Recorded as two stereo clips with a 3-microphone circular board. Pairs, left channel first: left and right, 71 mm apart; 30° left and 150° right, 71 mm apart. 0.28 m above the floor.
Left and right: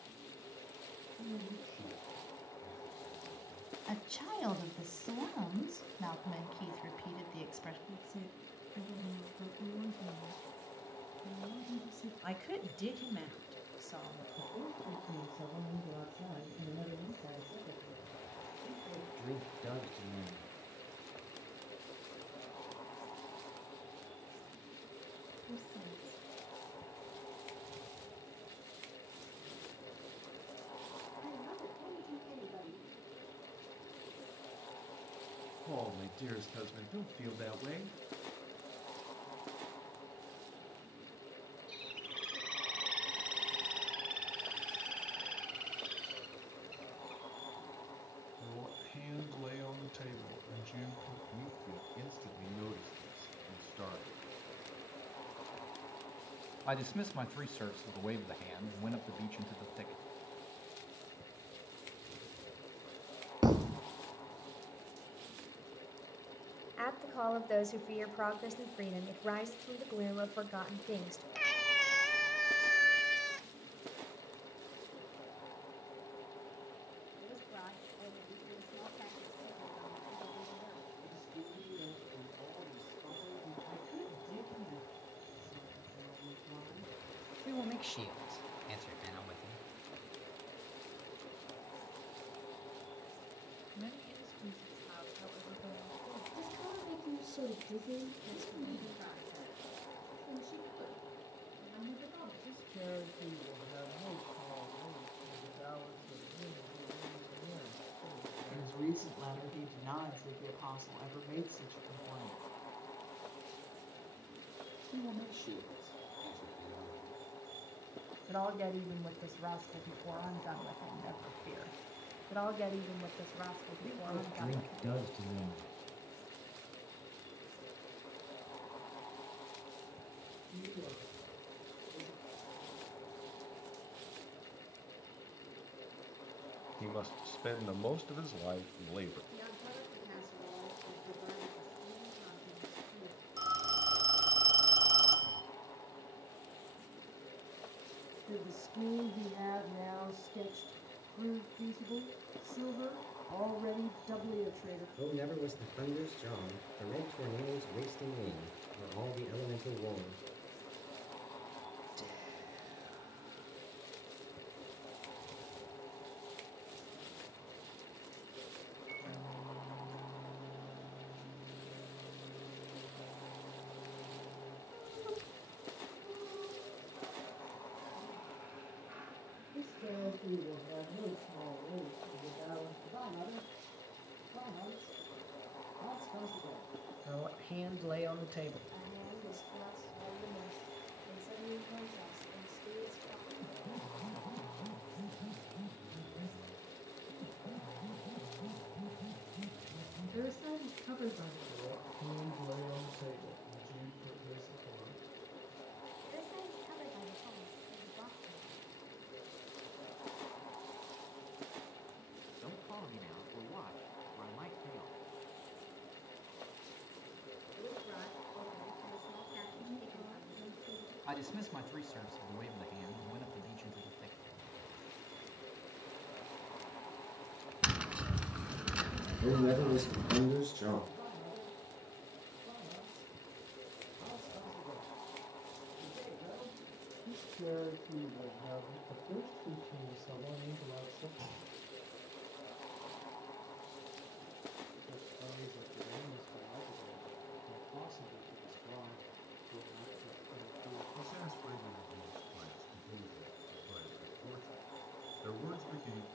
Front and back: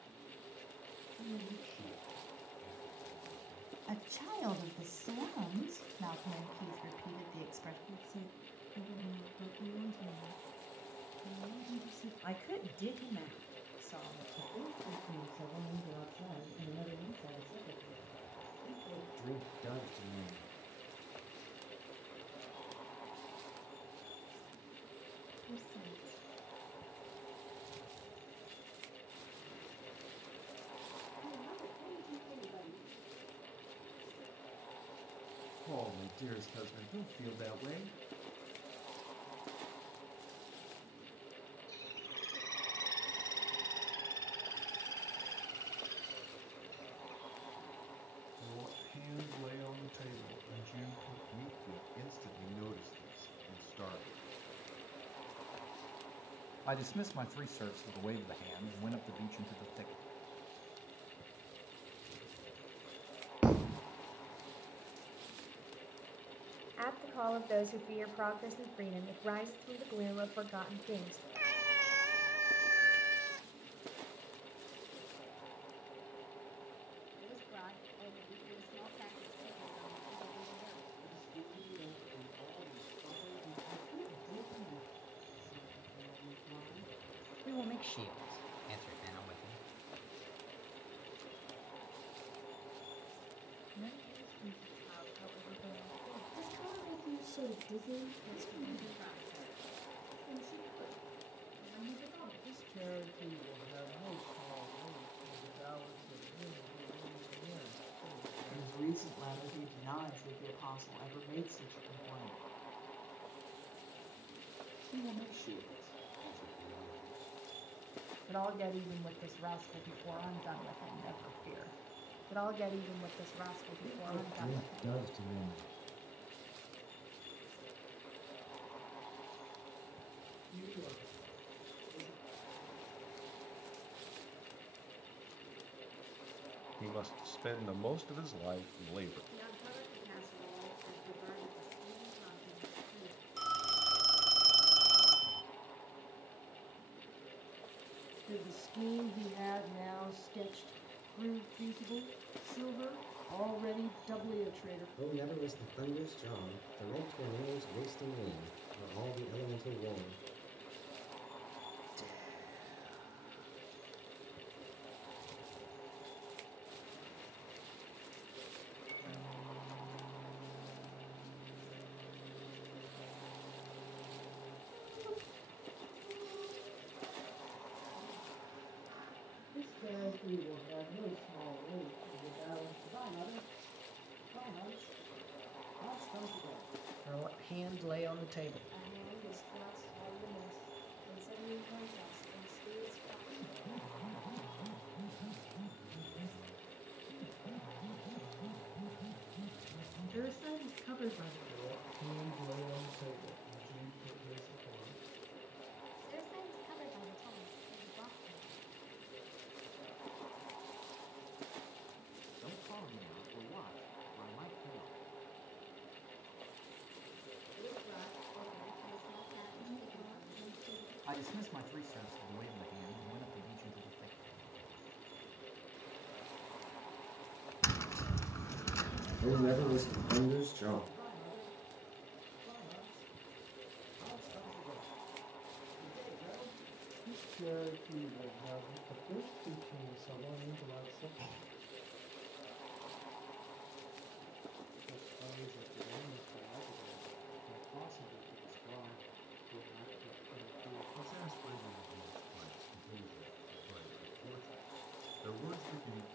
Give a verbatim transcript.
A child of the slums? Malcolm and Keith repeated the expression. That's it. Everyone but we want him. We want him to see. I could dig him out, sobbed. The first group means someone will go outside and another inside separately. People drink duds and then. Recite. Oh, my dearest husband, don't feel that way. Her hand lay on the table, and Jude, confused, instantly noticed this and started. I dismissed my three serfs with a wave of the hand and went up the beach into the thicket. At the call of those who fear progress and freedom, it rises from the gloom of forgotten things. It was brought over to a small patch of sacred ground to the big earth. It stood up in all the stars and I couldn't dig him out. We will make shields, answered Anna with me. Many industries of house, however, go on foot. Does Carla make you sort of dizzy? This would be the time. Then she could. I never thought of this. Charity will have no small weight in the balance of him who wins men. In his recent letter, he denies that the apostle ever made such a complaint. We will make shields, answered Anna with me. But I'll get even with this rascal before I'm done with him, never fear. But I'll get even with this rascal before I'm done with him. Does to them. New York. He must spend the most of his life in labor. The uncovered casserole is diverted the steaming contents to it. Did the scheme he had now sketched prove feasible? Silver, already doubly a traitor. Oh, never was the thunder strong, the red tornado's wasting wind, or all the elemental war. He will have no small weight in the balance. Goodbye, Mother. Goodbye, Hans. Hans comes to go. Her hand lay on the table. A hand was thrust out of the mist, and suddenly in contrast, and stays covered. Their side is covered by the door. Hand lay on the table, and Jude put his upon it. Their side is covered by the tall, and the box. Don't follow me now, or watch, or I might fail. It was brought over to a small patch of thicket. I dismissed my three serfs with a wave of the hand and went up the beach into the thicket. Oh, never was the thunder strong. This charity will have the first fifteen someone into our section. That the endless variety is impossible to describe or active unclear. Exasperated at these class conclusion, but unfortunate. Their words became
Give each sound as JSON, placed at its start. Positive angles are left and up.
{"t": 1.2, "sound": "a man speaking", "azimuth_deg": -55, "distance_m": 4.5}
{"t": 3.9, "sound": "a woman speaking", "azimuth_deg": 165, "distance_m": 1.8}
{"t": 7.9, "sound": "a woman speaking", "azimuth_deg": 5, "distance_m": 3.0}
{"t": 12.2, "sound": "a woman speaking", "azimuth_deg": 0, "distance_m": 1.3}
{"t": 14.4, "sound": "a man speaking", "azimuth_deg": -80, "distance_m": 5.0}
{"t": 18.6, "sound": "a man speaking", "azimuth_deg": -20, "distance_m": 4.0}
{"t": 25.4, "sound": "a woman speaking", "azimuth_deg": -5, "distance_m": 5.0}
{"t": 31.2, "sound": "a man speaking", "azimuth_deg": -15, "distance_m": 9.5}
{"t": 35.7, "sound": "a man speaking", "azimuth_deg": -15, "distance_m": 3.5}
{"t": 41.7, "sound": "a bird", "azimuth_deg": -15, "distance_m": 1.8}
{"t": 48.4, "sound": "a man speaking", "azimuth_deg": 170, "distance_m": 2.0}
{"t": 51.3, "sound": "a man speaking", "azimuth_deg": -30, "distance_m": 2.5}
{"t": 56.6, "sound": "a man speaking", "azimuth_deg": 25, "distance_m": 1.3}
{"t": 63.4, "sound": "a thud", "azimuth_deg": -80, "distance_m": 1.3}
{"t": 66.8, "sound": "a woman speaking", "azimuth_deg": 170, "distance_m": 1.2}
{"t": 71.3, "sound": "a cat meowing", "azimuth_deg": 175, "distance_m": 0.8}
{"t": 77.2, "sound": "a woman speaking", "azimuth_deg": 110, "distance_m": 1.8}
{"t": 81.0, "sound": "a man speaking", "azimuth_deg": -45, "distance_m": 7.5}
{"t": 83.6, "sound": "a woman speaking", "azimuth_deg": 0, "distance_m": 6.5}
{"t": 87.5, "sound": "a man speaking", "azimuth_deg": 0, "distance_m": 1.1}
{"t": 93.8, "sound": "a woman speaking", "azimuth_deg": 5, "distance_m": 1.4}
{"t": 96.3, "sound": "a woman speaking", "azimuth_deg": -110, "distance_m": 4.0}
{"t": 98.3, "sound": "a woman speaking", "azimuth_deg": -105, "distance_m": 4.5}
{"t": 102.4, "sound": "a man speaking", "azimuth_deg": 125, "distance_m": 1.6}
{"t": 108.5, "sound": "a woman speaking", "azimuth_deg": -25, "distance_m": 2.5}
{"t": 114.9, "sound": "a man speaking", "azimuth_deg": -105, "distance_m": 6.0}
{"t": 118.3, "sound": "a woman speaking", "azimuth_deg": -120, "distance_m": 1.3}
{"t": 122.3, "sound": "a woman speaking", "azimuth_deg": 125, "distance_m": 1.3}
{"t": 123.8, "sound": "a man speaking", "azimuth_deg": 15, "distance_m": 4.5}
{"t": 130.5, "sound": "a woman speaking", "azimuth_deg": -60, "distance_m": 4.5}
{"t": 136.8, "sound": "a man speaking", "azimuth_deg": 145, "distance_m": 1.1}
{"t": 139.3, "sound": "a woman speaking", "azimuth_deg": -95, "distance_m": 4.0}
{"t": 143.4, "sound": "a phone ringing", "azimuth_deg": -65, "distance_m": 1.4}
{"t": 148.3, "sound": "a woman speaking", "azimuth_deg": -60, "distance_m": 1.9}
{"t": 155.0, "sound": "a man speaking", "azimuth_deg": 15, "distance_m": 3.5}
{"t": 162.0, "sound": "whispering", "azimuth_deg": -105, "distance_m": 4.5}
{"t": 168.9, "sound": "a microwave", "azimuth_deg": -30, "distance_m": 7.5}
{"t": 174.7, "sound": "laughter", "azimuth_deg": -150, "distance_m": 2.5}
{"t": 179.5, "sound": "a man speaking", "azimuth_deg": -55, "distance_m": 7.0}
{"t": 182.8, "sound": "a man speaking", "azimuth_deg": -100, "distance_m": 5.0}
{"t": 187.1, "sound": "a man speaking", "azimuth_deg": -80, "distance_m": 1.4}
{"t": 188.7, "sound": "a woman speaking", "azimuth_deg": -105, "distance_m": 5.5}
{"t": 193.3, "sound": "a piano", "azimuth_deg": -30, "distance_m": 9.0}
{"t": 200.1, "sound": "a woman speaking", "azimuth_deg": -75, "distance_m": 3.0}
{"t": 201.5, "sound": "a man speaking", "azimuth_deg": -85, "distance_m": 7.0}
{"t": 206.1, "sound": "a woman speaking", "azimuth_deg": -50, "distance_m": 2.5}
{"t": 212.4, "sound": "a man speaking", "azimuth_deg": 25, "distance_m": 2.0}
{"t": 217.6, "sound": "a woman speaking", "azimuth_deg": 20, "distance_m": 3.5}
{"t": 219.6, "sound": "a woman speaking", "azimuth_deg": -35, "distance_m": 4.5}
{"t": 221.1, "sound": "a man speaking", "azimuth_deg": -175, "distance_m": 2.5}
{"t": 227.6, "sound": "tapping", "azimuth_deg": -15, "distance_m": 0.9}
{"t": 229.2, "sound": "a man speaking", "azimuth_deg": -95, "distance_m": 4.5}
{"t": 230.9, "sound": "a man speaking", "azimuth_deg": -85, "distance_m": 4.0}
{"t": 237.1, "sound": "a man speaking", "azimuth_deg": -95, "distance_m": 6.0}
{"t": 238.9, "sound": "a man speaking", "azimuth_deg": -55, "distance_m": 7.5}
{"t": 241.2, "sound": "a clunk", "azimuth_deg": -100, "distance_m": 2.0}
{"t": 244.9, "sound": "a man speaking", "azimuth_deg": -95, "distance_m": 5.5}
{"t": 250.9, "sound": "a man speaking", "azimuth_deg": -130, "distance_m": 3.5}